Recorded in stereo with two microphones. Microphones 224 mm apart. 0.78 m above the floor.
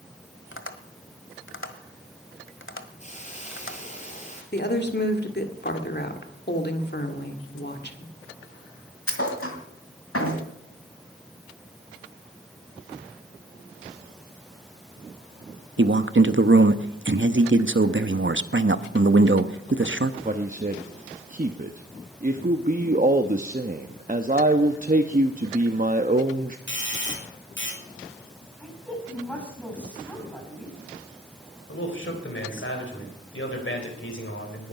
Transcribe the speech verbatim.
The others moved a bit farther out, holding firmly, watching. He walked into the room, and as he did so, Barrymore sprang up from the window with a sharp... But he said, "Keep it. It will be all the same, as I will take you to be my own..." I think you must know somebody. The wolf shook the man savagely, the other bandit gazing on him.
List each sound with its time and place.
0.5 s tapping: 60° left (ahead or behind), 1.4 m
3.0 s a hiss: 30° left (ahead or behind), 3 m
4.5 s a woman speaking: 50° left (ahead or behind), 1.9 m
9.1 s a thud: 80° left, 2 m
15.8 s a man speaking: 60° right (ahead or behind), 0.8 m
20.2 s a man speaking: 35° right (ahead or behind), 0.7 m
26.7 s a doorbell: 55° left (ahead or behind), 2.5 m
28.6 s a woman speaking: 5° left (ahead or behind), 6.5 m
31.7 s a man speaking: 60° left (ahead or behind), 4 m